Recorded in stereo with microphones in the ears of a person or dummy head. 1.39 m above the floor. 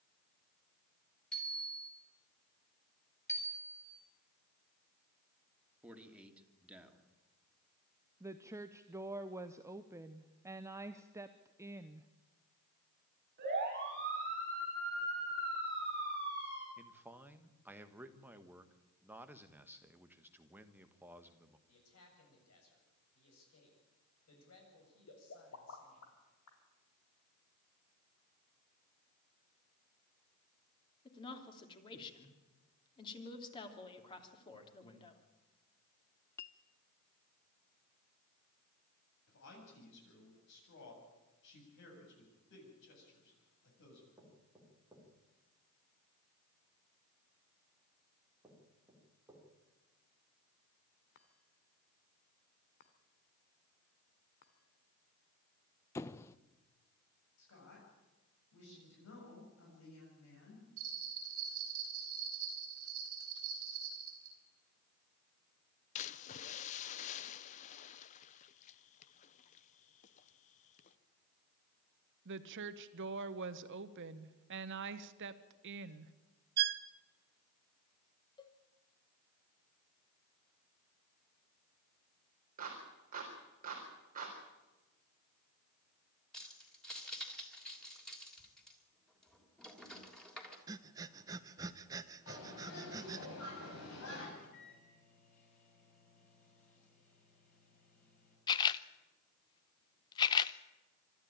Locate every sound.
1.3 s a bicycle bell: 5° left (ahead or behind), 3.5 m
3.3 s a bicycle bell: 15° left (ahead or behind), 2.5 m
5.8 s a man speaking: 5° right (ahead or behind), 2.5 m
8.2 s a woman speaking: 15° right (ahead or behind), 0.7 m
13.4 s a siren: 55° right (ahead or behind), 8 m; by 16.7 s 20° right (ahead or behind), 8.5 m
16.8 s a man speaking: 10° right (ahead or behind), 1.3 m
21.7 s a man speaking: 85° left, 7.5 m
25.1 s a pop: 85° left, 3.5 m
31.1 s a woman speaking: 25° left (ahead or behind), 3 m
36.4 s a clink: 15° left (ahead or behind), 0.5 m
39.3 s a man speaking: 65° left (ahead or behind), 8 m
44.2 s knocking: 20° right (ahead or behind), 4 m
51.1 s a chime: 60° left (ahead or behind), 1.7 m
56.0 s a squeak: 15° left (ahead or behind), 0.6 m
57.4 s a woman speaking: 80° left, 8 m
60.8 s a bell: 70° right (ahead or behind), 3 m
66.0 s a splash: 40° left (ahead or behind), 0.9 m
72.2 s a woman speaking: 65° right (ahead or behind), 1.3 m
76.6 s a violin: 55° right (ahead or behind), 1.1 m
78.4 s a cowbell: 25° left (ahead or behind), 1.1 m
82.6 s a clap: 45° right (ahead or behind), 4 m
86.3 s keys jangling: 5° left (ahead or behind), 3 m
90.7 s breathing: 20° right (ahead or behind), 0.9 m
92.3 s a bird: 90° left, 8 m
94.4 s a microwave: 45° left (ahead or behind), 9.5 m
98.5 s a camera shutter: 25° left (ahead or behind), 0.7 m